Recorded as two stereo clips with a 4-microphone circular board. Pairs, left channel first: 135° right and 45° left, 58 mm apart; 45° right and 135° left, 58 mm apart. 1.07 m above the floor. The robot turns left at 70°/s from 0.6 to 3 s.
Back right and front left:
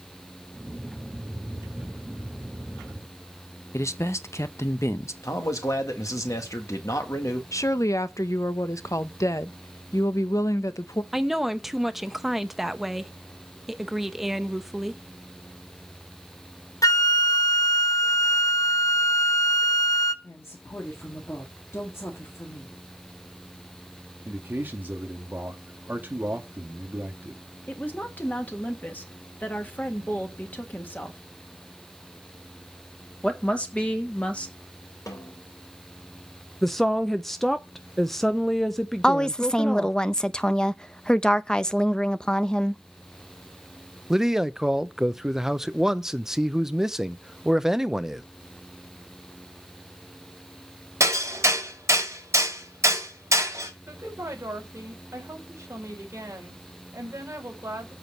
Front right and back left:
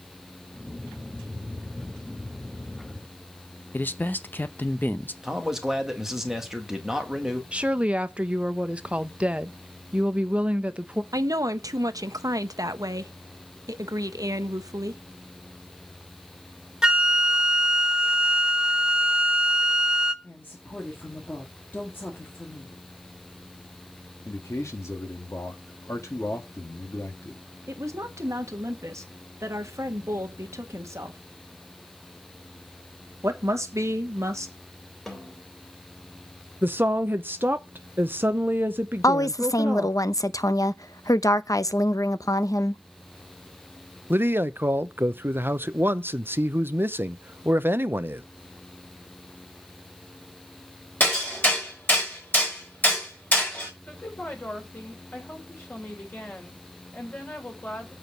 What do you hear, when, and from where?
3.7 s a man speaking: 100° right, 0.7 m
5.2 s a man speaking: 140° right, 1.7 m
7.5 s a woman speaking: 155° right, 0.6 m
11.1 s a woman speaking: 130° left, 0.7 m
16.8 s a flute: 145° right, 0.8 m
20.2 s a woman speaking: 100° right, 1.8 m
24.2 s a man speaking: 10° right, 1.6 m
27.7 s a woman speaking: 165° left, 1.4 m
33.2 s a woman speaking: 160° left, 1.3 m
35.1 s a snare drum: 125° right, 3.5 m
36.6 s a woman speaking: 145° left, 0.6 m
39.0 s a woman speaking: 60° right, 0.5 m
44.1 s a man speaking: 125° left, 0.5 m
51.0 s hammering: 10° left, 4 m
53.9 s a woman speaking: 5° left, 4 m